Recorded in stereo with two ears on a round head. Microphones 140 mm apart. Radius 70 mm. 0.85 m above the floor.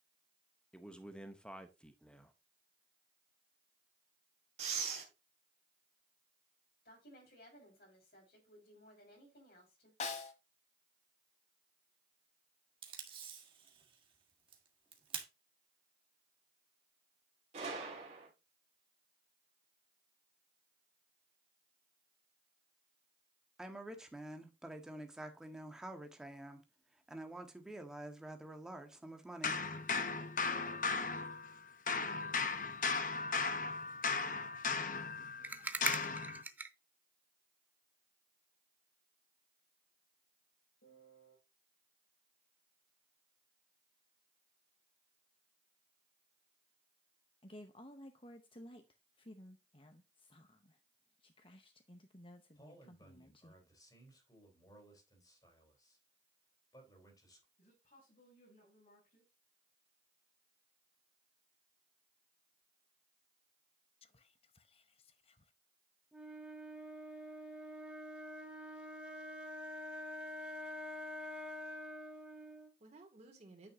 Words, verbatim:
It was within five feet now. Documentary evidence on this subject would do more than anything else to... I'm a rich man, but I don't exactly know how rich I am, and I want to realize rather a large sum of money. I gave all thy chords to light, freedom, and song. She crashed into the notes of Paul the accompaniment. Paul and Bunyan are of the same school of moralist and stylist. Butler went to school. Is it possible you have not remarked it? Without losing an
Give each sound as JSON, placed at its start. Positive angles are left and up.
{"t": 0.7, "sound": "a man speaking", "side_deg": 5, "distance_m": 0.7}
{"t": 4.6, "sound": "breathing", "side_deg": -45, "distance_m": 2.5}
{"t": 6.8, "sound": "a woman speaking", "side_deg": 65, "distance_m": 6.0}
{"t": 10.0, "sound": "a snare drum", "side_deg": 45, "distance_m": 1.2}
{"t": 12.8, "sound": "tape being pulled", "side_deg": -35, "distance_m": 1.5}
{"t": 17.5, "sound": "a gunshot", "side_deg": -45, "distance_m": 3.0}
{"t": 23.6, "sound": "a woman speaking", "side_deg": -5, "distance_m": 1.3}
{"t": 29.4, "sound": "hammering", "side_deg": 55, "distance_m": 0.8}
{"t": 35.4, "sound": "a rattle", "side_deg": -10, "distance_m": 0.6}
{"t": 40.8, "sound": "a piano", "side_deg": 80, "distance_m": 6.0}
{"t": 47.4, "sound": "a woman speaking", "side_deg": 35, "distance_m": 0.7}
{"t": 52.5, "sound": "a man speaking", "side_deg": 25, "distance_m": 3.5}
{"t": 57.6, "sound": "a woman speaking", "side_deg": 55, "distance_m": 4.5}
{"t": 64.0, "sound": "whispering", "side_deg": 40, "distance_m": 0.6}
{"t": 66.1, "sound": "a flute", "side_deg": -5, "distance_m": 1.2}
{"t": 72.8, "sound": "a woman speaking", "side_deg": -45, "distance_m": 2.5}